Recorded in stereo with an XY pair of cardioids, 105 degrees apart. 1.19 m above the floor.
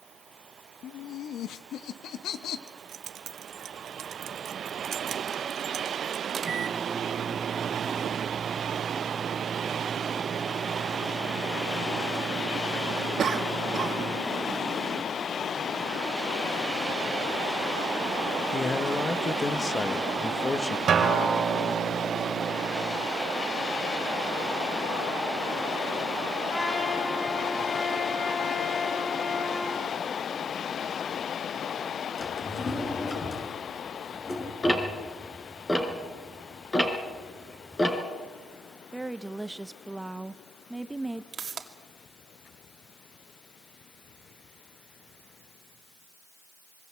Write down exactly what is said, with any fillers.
He had arrived within sight, unfortunately. Very delicious pulao. Maybe made...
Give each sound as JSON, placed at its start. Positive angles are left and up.
{"t": 0.8, "sound": "laughter", "azimuth_deg": 65, "distance_m": 0.9}
{"t": 2.7, "sound": "keys jangling", "azimuth_deg": -60, "distance_m": 1.2}
{"t": 6.3, "sound": "a microwave", "azimuth_deg": -40, "distance_m": 0.9}
{"t": 13.2, "sound": "a cough", "azimuth_deg": -60, "distance_m": 3.0}
{"t": 18.5, "sound": "a man speaking", "azimuth_deg": 25, "distance_m": 1.6}
{"t": 20.9, "sound": "a guitar", "azimuth_deg": -55, "distance_m": 3.5}
{"t": 26.5, "sound": "a trumpet", "azimuth_deg": 25, "distance_m": 9.5}
{"t": 32.2, "sound": "a drawer", "azimuth_deg": 35, "distance_m": 6.5}
{"t": 34.6, "sound": "ticking", "azimuth_deg": 20, "distance_m": 3.5}
{"t": 38.9, "sound": "a woman speaking", "azimuth_deg": -15, "distance_m": 1.2}
{"t": 41.3, "sound": "a pop", "azimuth_deg": -45, "distance_m": 2.5}